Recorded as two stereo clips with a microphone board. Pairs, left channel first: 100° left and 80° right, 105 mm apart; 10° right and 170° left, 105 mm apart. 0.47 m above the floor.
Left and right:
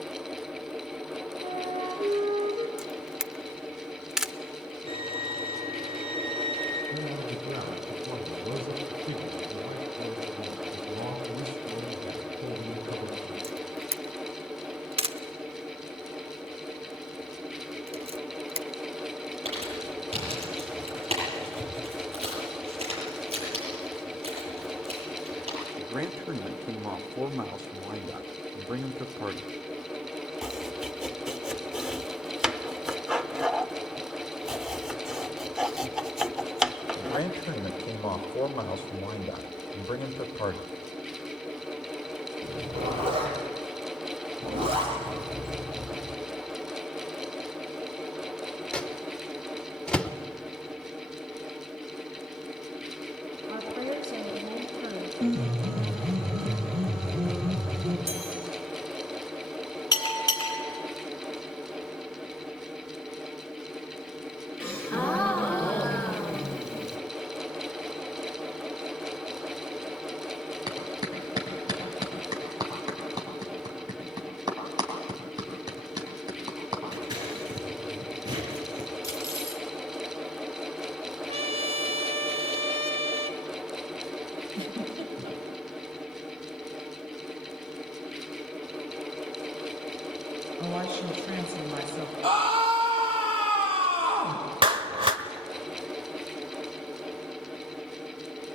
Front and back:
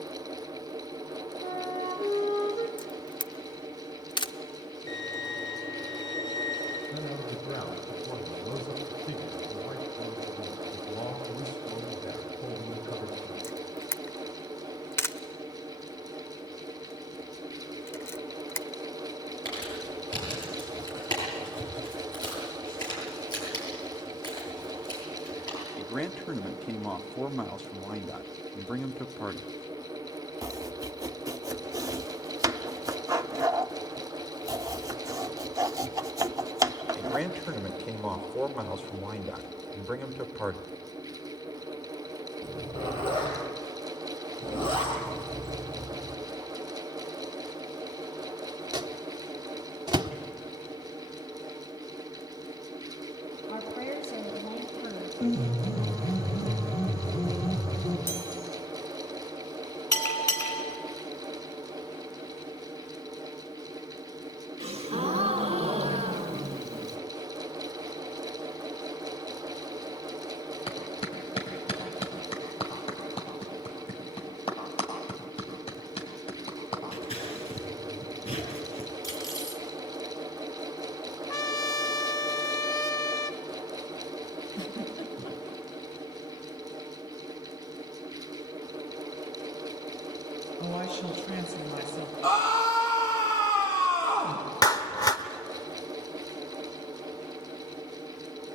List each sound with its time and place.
1.4 s a flute: 50° right, 2.5 m
2.8 s a camera shutter: 5° left, 0.6 m
4.9 s a violin: 65° right, 4 m
6.9 s a man speaking: 55° right, 4.5 m
13.4 s a camera shutter: 80° right, 0.7 m
19.4 s crumpling: 60° right, 9.5 m
25.8 s a man speaking: 85° right, 0.7 m
30.4 s chopping: 160° right, 0.5 m
37.0 s a man speaking: 85° left, 1.8 m
42.4 s a zipper: 45° right, 5 m
48.7 s a microwave: 175° left, 0.9 m
53.5 s a woman speaking: 30° right, 4 m
55.2 s a piano: 20° right, 7 m
58.1 s a chime: 75° right, 6.5 m
59.9 s a bell: 45° left, 3.5 m
64.6 s a gasp: 170° left, 1.8 m
70.7 s a clap: 30° right, 3.5 m
76.9 s scissors: 30° right, 5.5 m
79.0 s cutlery clinking: 45° left, 2.5 m
81.3 s a trumpet: 70° right, 0.9 m
84.5 s a giggle: 55° right, 2 m
90.6 s a woman speaking: 5° right, 6 m
92.2 s a scream: 65° right, 3 m
94.6 s a clap: 60° right, 1.3 m